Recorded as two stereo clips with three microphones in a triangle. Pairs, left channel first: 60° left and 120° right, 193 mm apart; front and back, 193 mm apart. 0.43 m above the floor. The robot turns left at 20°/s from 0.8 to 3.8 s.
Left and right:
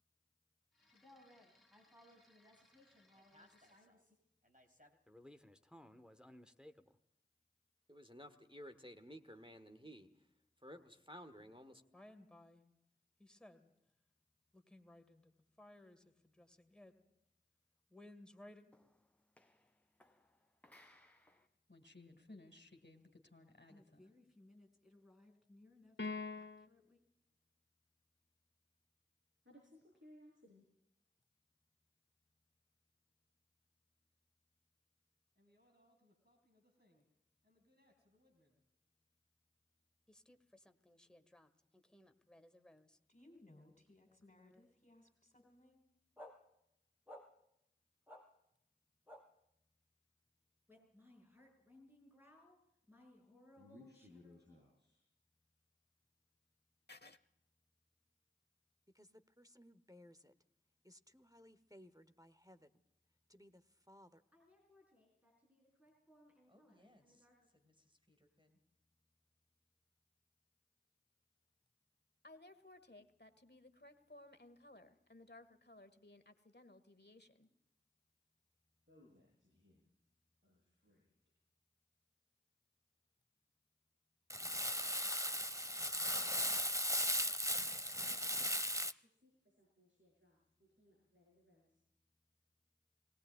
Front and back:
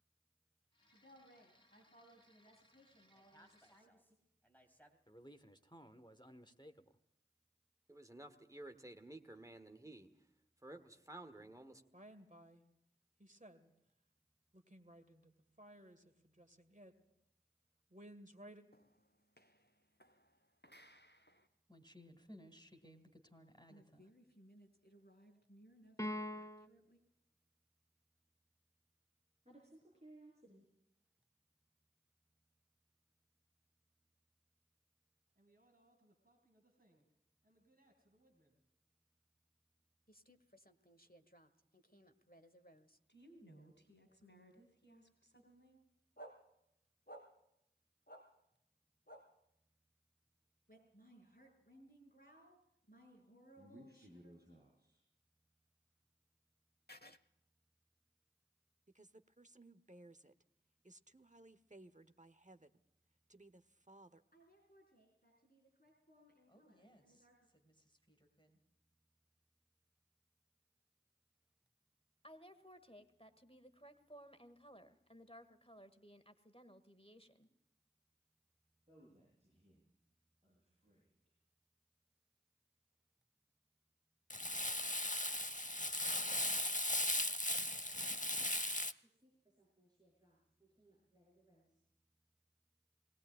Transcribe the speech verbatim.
The bell rang. I followed to the recitation while I was assigned to see. And I sat. The relief in his tone was unmistakable. It was enough to irritate a meeker man than he, for it was foundering almost. By and by, he said, looking right into the fire as if addressing it, "Winds right at..." When she had finished, she gave the guitar to Agatha. In a very few minutes, it arrived near enough to accurately. Out of simple curiosity. And we owe it all to the thumping of the thing, and the good axe of the woodman. He stooped for something she had dropped, and came up red as a rose. "Do you know T X Meredith?" he asked suddenly. With my heart-rending growl, my horrible... I reached the widow's house. Because the person who bears it is too highly favored by heaven to be the father. I therefore take that to be the correct form and color. Oh, yes, said Missus Peterkin. I therefore take that to be the correct form and color, and the darker color to be an accidental deviation. Owe that to him, unafraid. She stooped for something she had dropped, and came up red as a rose.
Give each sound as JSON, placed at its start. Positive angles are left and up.
{"t": 0.9, "sound": "a woman speaking", "azimuth_deg": -20, "distance_m": 3.0}
{"t": 3.1, "sound": "a man speaking", "azimuth_deg": -65, "distance_m": 3.0}
{"t": 5.1, "sound": "a man speaking", "azimuth_deg": -40, "distance_m": 0.9}
{"t": 7.9, "sound": "a man speaking", "azimuth_deg": -130, "distance_m": 1.4}
{"t": 11.9, "sound": "a woman speaking", "azimuth_deg": 145, "distance_m": 2.0}
{"t": 18.7, "sound": "footsteps", "azimuth_deg": -25, "distance_m": 0.9}
{"t": 21.7, "sound": "a woman speaking", "azimuth_deg": 70, "distance_m": 2.0}
{"t": 23.7, "sound": "a woman speaking", "azimuth_deg": -30, "distance_m": 4.0}
{"t": 26.0, "sound": "a piano", "azimuth_deg": 75, "distance_m": 0.8}
{"t": 29.4, "sound": "a woman speaking", "azimuth_deg": -125, "distance_m": 5.5}
{"t": 35.4, "sound": "a man speaking", "azimuth_deg": -145, "distance_m": 3.5}
{"t": 40.1, "sound": "a woman speaking", "azimuth_deg": -25, "distance_m": 1.4}
{"t": 43.1, "sound": "a woman speaking", "azimuth_deg": 10, "distance_m": 2.5}
{"t": 46.2, "sound": "a dog barking", "azimuth_deg": -40, "distance_m": 4.0}
{"t": 50.7, "sound": "a woman speaking", "azimuth_deg": -40, "distance_m": 7.0}
{"t": 53.6, "sound": "a man speaking", "azimuth_deg": -145, "distance_m": 6.5}
{"t": 56.9, "sound": "writing", "azimuth_deg": 30, "distance_m": 0.9}
{"t": 58.9, "sound": "a woman speaking", "azimuth_deg": 180, "distance_m": 0.9}
{"t": 64.3, "sound": "a woman speaking", "azimuth_deg": -35, "distance_m": 4.5}
{"t": 66.5, "sound": "a woman speaking", "azimuth_deg": -60, "distance_m": 2.5}
{"t": 72.2, "sound": "a woman speaking", "azimuth_deg": 55, "distance_m": 1.5}
{"t": 78.9, "sound": "a man speaking", "azimuth_deg": -125, "distance_m": 9.5}
{"t": 84.3, "sound": "crumpling", "azimuth_deg": -45, "distance_m": 0.6}
{"t": 89.0, "sound": "a woman speaking", "azimuth_deg": -110, "distance_m": 7.0}